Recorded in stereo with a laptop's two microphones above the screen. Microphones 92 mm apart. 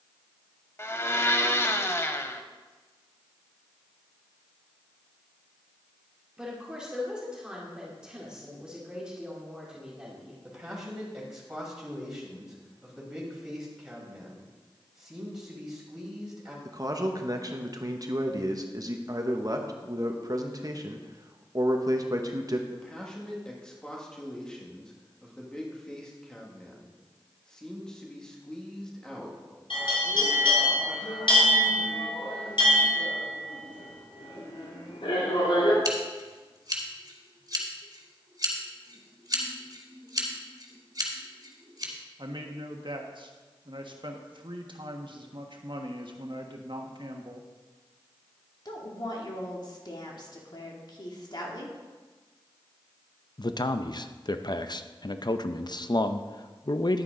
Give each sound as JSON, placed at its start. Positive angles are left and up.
{"t": 0.8, "sound": "a blender", "side_deg": 30, "distance_m": 0.8}
{"t": 6.4, "sound": "a woman speaking", "side_deg": -10, "distance_m": 1.9}
{"t": 10.4, "sound": "a man speaking", "side_deg": -5, "distance_m": 4.5}
{"t": 16.6, "sound": "a man speaking", "side_deg": -40, "distance_m": 1.0}
{"t": 22.7, "sound": "a man speaking", "side_deg": 10, "distance_m": 1.6}
{"t": 29.7, "sound": "a bell", "side_deg": 70, "distance_m": 2.5}
{"t": 35.9, "sound": "scissors", "side_deg": -45, "distance_m": 2.5}
{"t": 42.2, "sound": "a man speaking", "side_deg": -60, "distance_m": 1.4}
{"t": 48.6, "sound": "a woman speaking", "side_deg": 50, "distance_m": 2.5}
{"t": 53.4, "sound": "a man speaking", "side_deg": 50, "distance_m": 0.6}